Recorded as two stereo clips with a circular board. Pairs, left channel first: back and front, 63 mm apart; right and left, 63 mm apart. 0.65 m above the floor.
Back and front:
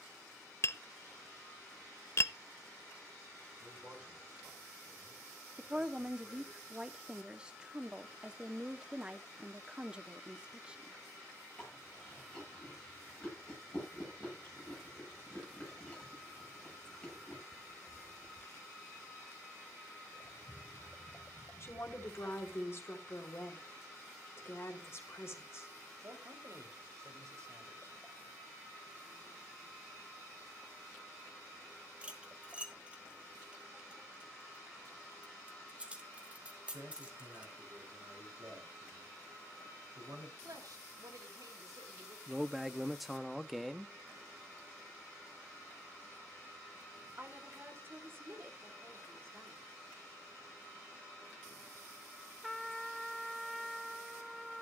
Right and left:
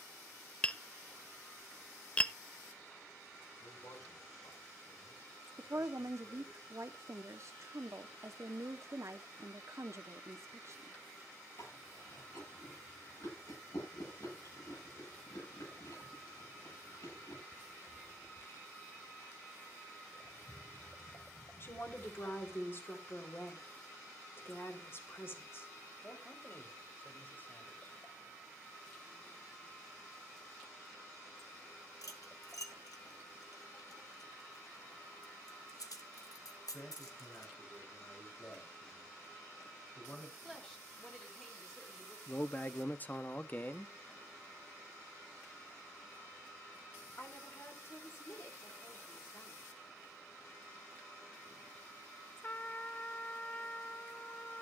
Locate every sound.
0.6 s tapping: 160° right, 0.5 m
3.6 s a man speaking: 75° right, 6.5 m
5.6 s a woman speaking: 70° left, 0.8 m
11.6 s chewing: 105° right, 9.5 m
17.5 s footsteps: 130° right, 0.7 m; by 22.6 s 135° right, 4 m
21.6 s a woman speaking: 135° right, 2.5 m
26.0 s a man speaking: 35° right, 3 m
32.0 s cutlery clinking: 70° right, 1.6 m
36.7 s a man speaking: 35° right, 8 m
40.4 s a woman speaking: 10° right, 5 m
42.3 s a man speaking: 85° right, 0.7 m
47.2 s a woman speaking: 45° right, 2.5 m
52.4 s a trumpet: 90° right, 0.6 m